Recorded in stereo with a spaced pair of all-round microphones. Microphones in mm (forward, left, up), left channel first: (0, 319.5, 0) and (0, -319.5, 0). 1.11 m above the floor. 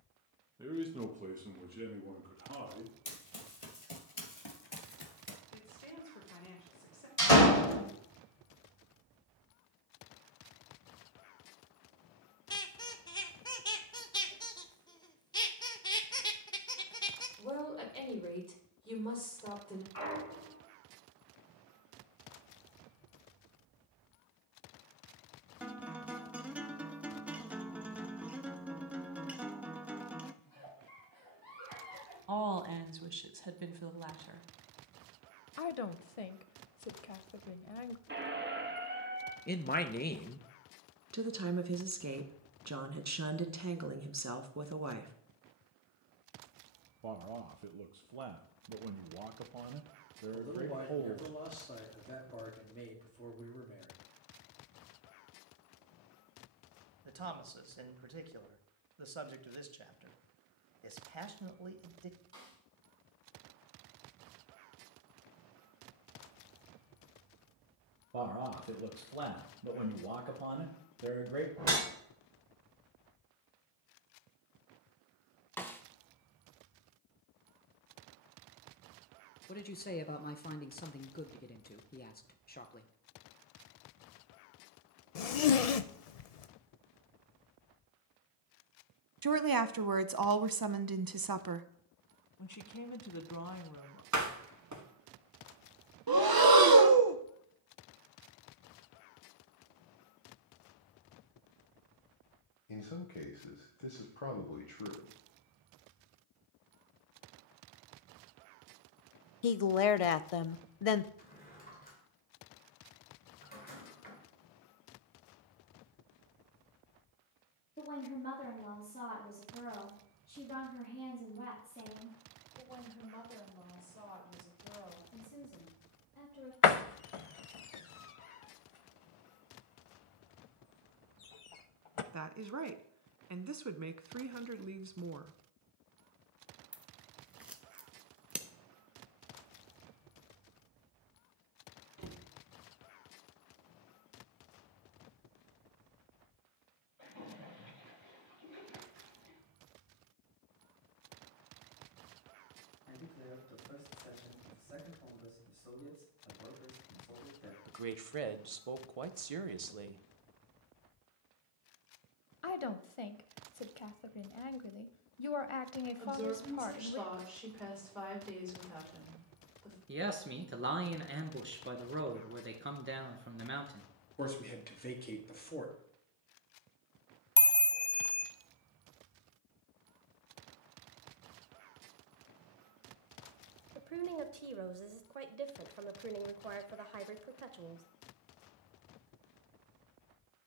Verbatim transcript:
There is no place in which anyone could hide. It stands for financial success. Well, at any rate, you must stop the... All Anne's wishes had been for the latter. I don't think, said Caspar, being angry. In my name. To the time of his escape, John had shunned entangling himself with a wife. Far off, it looks flat, but when you walk upon it, there are great holes. Never lost sight of that bargain made before we were married. The Thomases, in particular, the subject of this chapter, is passionately addicted. Far off, it looks flat, but when you walk upon it, there are great... What did you say about my finding something good to get into? He asked, sharply. Shortly afterwards, all were summoned into supper. When she came into the drawing room... In some cases, this is probably true. He glared at them, then... But when her mother-in-law saw it was a pearl, she wrung her hands and wept, saying... But when her mother-in-law saw it was a pearl, and Susan, after a... That is right, and this would make three hundred leaves more. The great Fred spoke quite seriously. I don't think, said Catherine angrily, you are acting a father's part. Observing such thought, she passed five days without him. He asked me to lie in ambush by the road where they come down from the mountain. Of course, we had to vacate the fort. The pruning of tea roses is quite different from the pruning required for the hybrid perpetuals.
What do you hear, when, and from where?
0.6 s a man speaking: 5° right (ahead or behind), 1.1 m; by 3.0 s 20° right (ahead or behind), 2.5 m
3.0 s running footsteps: 60° left (ahead or behind), 2 m; by 5.4 s 25° left (ahead or behind), 1.1 m
5.5 s a woman speaking: 75° left (ahead or behind), 1.6 m
7.2 s a door slam: 75° left (ahead or behind), 3.5 m
12.5 s a squeak: 5° left (ahead or behind), 0.7 m
17.4 s a woman speaking: 10° left (ahead or behind), 3 m
19.9 s a clunk: 30° left (ahead or behind), 5 m
25.6 s a guitar: 5° right (ahead or behind), 0.5 m
30.4 s a giggle: 40° left (ahead or behind), 2.5 m
32.3 s a woman speaking: 40° right (ahead or behind), 0.9 m
35.6 s a woman speaking: 65° left (ahead or behind), 0.7 m
38.1 s a squeak: 15° right (ahead or behind), 0.8 m
39.5 s a man speaking: 15° left (ahead or behind), 0.7 m
41.1 s a woman speaking: 25° right (ahead or behind), 0.9 m
47.0 s a man speaking: 55° right (ahead or behind), 0.6 m
50.3 s a man speaking: 10° left (ahead or behind), 3 m
57.0 s a man speaking: 45° right (ahead or behind), 0.9 m
62.3 s a snare drum: 5° left (ahead or behind), 5.5 m
68.1 s a man speaking: 60° right (ahead or behind), 1.1 m
71.6 s a whoosh: 75° right (ahead or behind), 2 m
75.6 s a snare drum: 5° left (ahead or behind), 0.6 m
79.5 s a woman speaking: 15° left (ahead or behind), 0.6 m
85.2 s a zipper: 70° left (ahead or behind), 0.6 m
89.2 s a woman speaking: 35° right (ahead or behind), 0.5 m
92.4 s a woman speaking: 30° left (ahead or behind), 0.8 m
94.1 s a door slam: 25° right (ahead or behind), 1.3 m
96.1 s breathing: 35° right (ahead or behind), 0.6 m
102.7 s a man speaking: 50° left (ahead or behind), 1.0 m
109.4 s a woman speaking: 65° left (ahead or behind), 0.5 m
111.2 s a drawer: 15° left (ahead or behind), 2.5 m
117.8 s a woman speaking: 15° left (ahead or behind), 2.5 m
122.6 s a woman speaking: 60° left (ahead or behind), 3 m
125.1 s a woman speaking: 50° left (ahead or behind), 2.5 m
126.6 s a door slam: 55° left (ahead or behind), 0.5 m
132.1 s a woman speaking: 30° right (ahead or behind), 0.5 m
136.7 s scissors: centre (ahead or behind), 0.5 m
142.0 s a cupboard door: 30° right (ahead or behind), 0.8 m
147.0 s a splash: 45° left (ahead or behind), 5 m
152.9 s a man speaking: 60° left (ahead or behind), 5.5 m
157.7 s a woman speaking: 60° right (ahead or behind), 0.8 m
162.4 s a woman speaking: 50° left (ahead or behind), 0.7 m
166.0 s a woman speaking: centre (ahead or behind), 4.5 m
169.9 s a man speaking: 20° right (ahead or behind), 1.0 m
174.2 s a man speaking: 15° left (ahead or behind), 1.5 m
177.4 s a chime: 40° left (ahead or behind), 0.7 m
183.8 s a woman speaking: 75° right (ahead or behind), 0.8 m